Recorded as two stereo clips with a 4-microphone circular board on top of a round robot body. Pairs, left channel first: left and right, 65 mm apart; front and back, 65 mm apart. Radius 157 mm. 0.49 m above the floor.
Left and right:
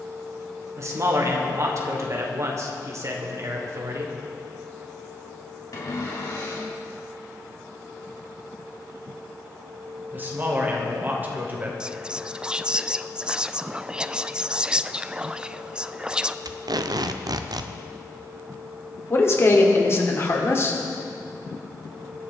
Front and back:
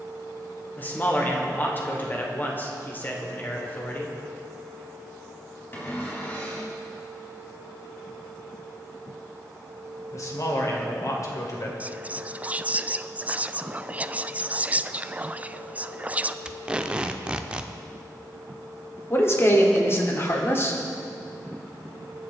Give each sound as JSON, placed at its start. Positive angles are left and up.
{"t": 0.8, "sound": "a man speaking", "azimuth_deg": -55, "distance_m": 2.5}
{"t": 5.7, "sound": "a cupboard door", "azimuth_deg": 60, "distance_m": 3.0}
{"t": 10.1, "sound": "a man speaking", "azimuth_deg": -30, "distance_m": 3.0}
{"t": 11.8, "sound": "whispering", "azimuth_deg": -150, "distance_m": 0.7}
{"t": 16.4, "sound": "tape being pulled", "azimuth_deg": -105, "distance_m": 0.7}
{"t": 19.1, "sound": "a man speaking", "azimuth_deg": 45, "distance_m": 2.5}